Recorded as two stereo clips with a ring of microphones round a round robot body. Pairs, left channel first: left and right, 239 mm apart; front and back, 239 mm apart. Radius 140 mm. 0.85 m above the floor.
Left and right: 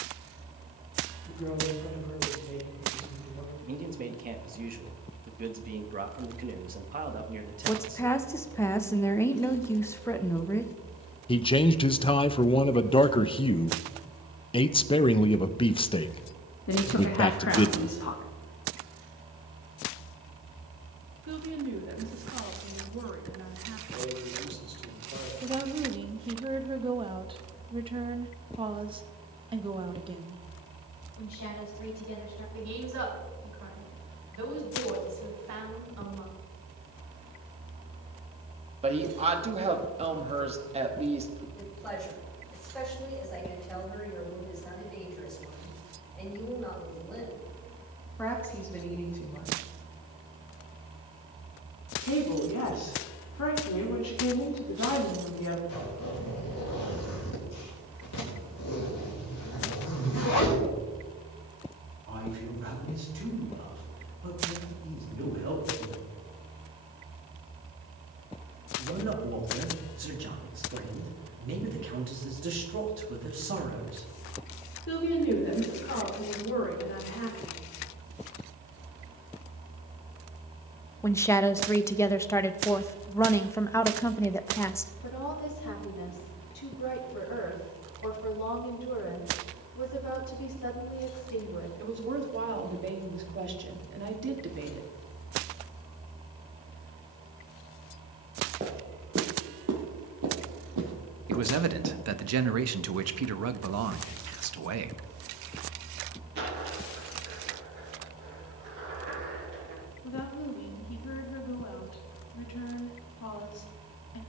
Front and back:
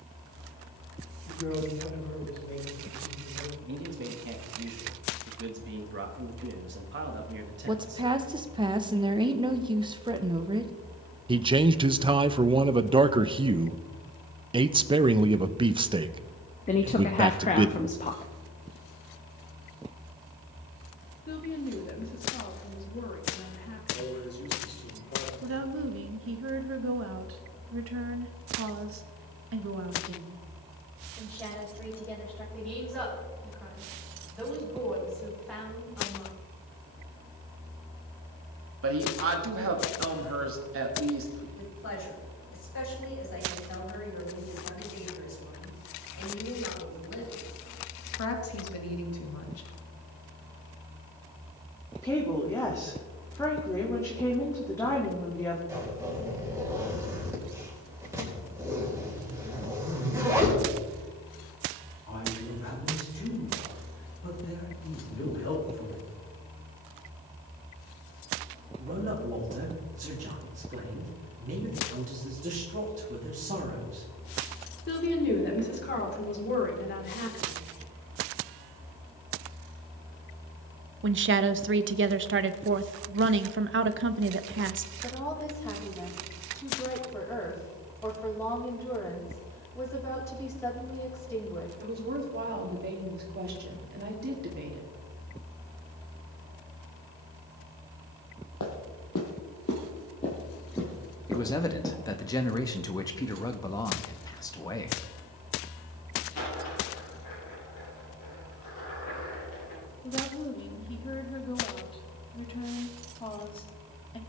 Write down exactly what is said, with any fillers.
Meetings made camp as usual, with goods being brought from the canoes and piled up near the What's tents. past is past, and there ain't no use fretting over it. He changed his tie for one of a darker hue, ate sparingly of a beefsteak. Then he took a half-crown from his pocket. Sylvia knew that Missus Carlton was worried and unhappy. Without moving, he heard her go out, return, pause, and go out again. When shadows three together start, the game's up, he cried. Those boys who found Elmo. But he, I do have Elmhurst at least. With pleasure, especially as I can tell her your mood is not a dangerous one, and you will not live. Perhaps he's been eating too much. Table, yes. Frankly, when she came into the dining room the other I knew that was too, but there is no help for it. Run up, Walter, Sir John explained. Maybe the Countess is distraught with her sorrows. Sylvia knew that Missus Carlton was worried and unhappy. When shadows three together started forth, running from out a company that passed. But all this happiness, too bright for earth, or for long endurance, was about to be suddenly extinguished. It was worthwhile debating this question, and I did debate it. It was evident that the generation to which Peter Rugg belonged had passed away. Without moving, he heard her go out, return, pause, and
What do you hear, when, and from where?
1.3 s a man speaking: 15° right, 5 m; by 3.5 s straight ahead, 4.5 m
3.6 s a man speaking: 140° right, 1.4 m
7.7 s a woman speaking: 150° left, 0.9 m
11.3 s a man speaking: 135° left, 0.6 m
16.7 s a woman speaking: 60° left, 0.9 m
21.3 s a woman speaking: 55° right, 1.7 m
23.9 s a man speaking: 45° right, 2.5 m
25.4 s a woman speaking: 160° right, 1.2 m
31.2 s a woman speaking: 80° left, 3.5 m
32.5 s a woman speaking: 90° right, 5.5 m
38.8 s a woman speaking: 155° right, 1.8 m
41.6 s a woman speaking: straight ahead, 5.5 m
48.2 s a woman speaking: 10° left, 1.8 m
52.0 s a woman speaking: 80° left, 1.9 m
55.7 s a zipper: 100° left, 4 m
62.1 s a man speaking: 45° right, 6.5 m
68.8 s a man speaking: 120° right, 2 m
74.9 s a woman speaking: 45° left, 3.5 m
81.0 s a woman speaking: 165° left, 0.8 m
85.0 s a woman speaking: 80° left, 4.5 m
91.8 s a woman speaking: 130° right, 2.5 m
98.6 s footsteps: 25° right, 2 m; by 102.0 s 100° right, 2.5 m
101.3 s a man speaking: 75° right, 0.8 m
106.3 s a dropped coin: 35° right, 5.5 m
110.0 s a woman speaking: 70° left, 2 m